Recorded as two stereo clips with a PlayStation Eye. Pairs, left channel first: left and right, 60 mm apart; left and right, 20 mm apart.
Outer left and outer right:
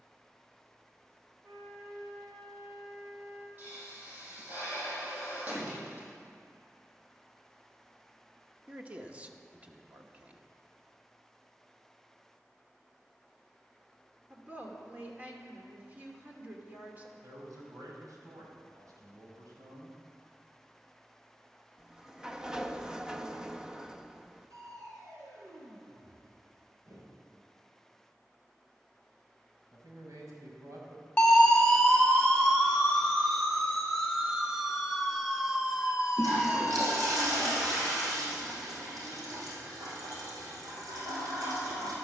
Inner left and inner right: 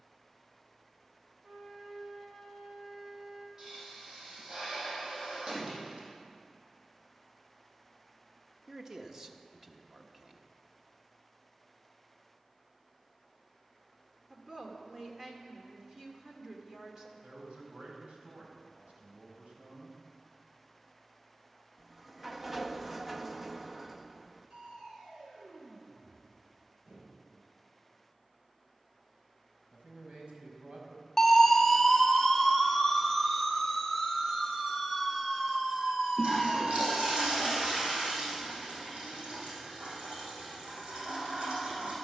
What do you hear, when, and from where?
1.4 s a flute: 40° right (ahead or behind), 4 m
3.6 s a pop: 35° right (ahead or behind), 5.5 m
8.7 s a man speaking: 25° right (ahead or behind), 1.3 m
14.3 s a woman speaking: 30° right (ahead or behind), 2.5 m
17.2 s a man speaking: 80° right, 4 m
21.8 s a sliding door: 10° right (ahead or behind), 0.7 m
24.5 s crushing: 80° right, 5 m
29.7 s a man speaking: 70° right (ahead or behind), 4.5 m
31.2 s a siren: 10° left (ahead or behind), 3.5 m; by 37.2 s 20° right (ahead or behind), 1.4 m
36.2 s a toilet flushing: 85° right, 6 m